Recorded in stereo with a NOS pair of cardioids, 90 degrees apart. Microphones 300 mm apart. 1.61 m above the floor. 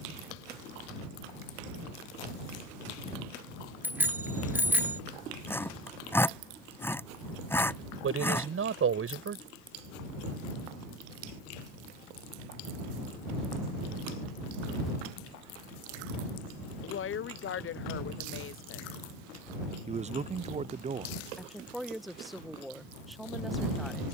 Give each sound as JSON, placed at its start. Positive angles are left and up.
{"t": 3.8, "sound": "a bicycle bell", "azimuth_deg": -5}
{"t": 5.5, "sound": "sawing", "azimuth_deg": 5}
{"t": 8.0, "sound": "a man speaking", "azimuth_deg": -45}
{"t": 16.8, "sound": "a woman speaking", "azimuth_deg": 45}
{"t": 19.9, "sound": "a man speaking", "azimuth_deg": -25}
{"t": 21.4, "sound": "a woman speaking", "azimuth_deg": 0}